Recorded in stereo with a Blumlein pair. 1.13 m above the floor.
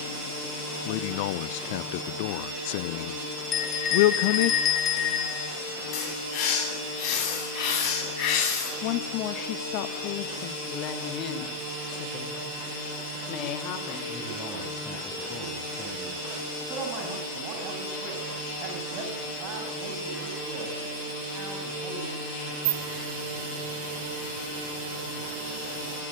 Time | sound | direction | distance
0.8 | a man speaking | 50° left | 0.9 m
3.5 | a bell | 25° left | 5 m
5.9 | a bird | 40° left | 10 m
8.8 | a woman speaking | 40° left | 1.4 m
10.7 | a woman speaking | 35° left | 4.5 m
14.1 | a man speaking | 20° left | 8.5 m
16.6 | a man speaking | 40° right | 7.5 m
22.6 | a hiss | 55° right | 3 m